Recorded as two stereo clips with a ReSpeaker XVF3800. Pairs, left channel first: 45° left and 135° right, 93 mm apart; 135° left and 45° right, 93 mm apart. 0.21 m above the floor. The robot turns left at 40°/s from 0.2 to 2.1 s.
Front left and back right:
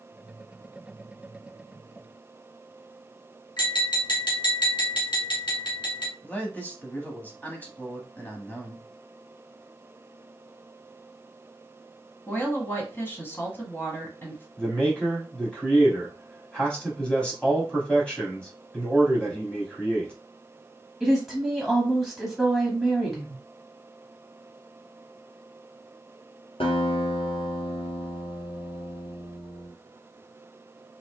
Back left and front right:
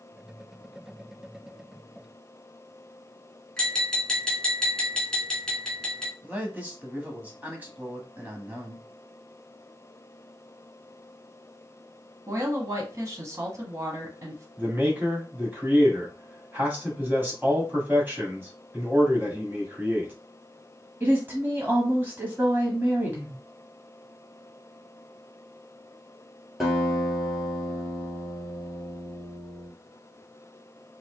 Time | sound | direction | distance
3.6 | tapping | 55° left | 2.0 m
6.2 | a man speaking | straight ahead | 1.1 m
12.3 | a woman speaking | 10° right | 1.5 m
14.6 | a man speaking | 10° right | 1.6 m
21.0 | a woman speaking | 50° right | 1.1 m
26.6 | a guitar | 45° left | 1.8 m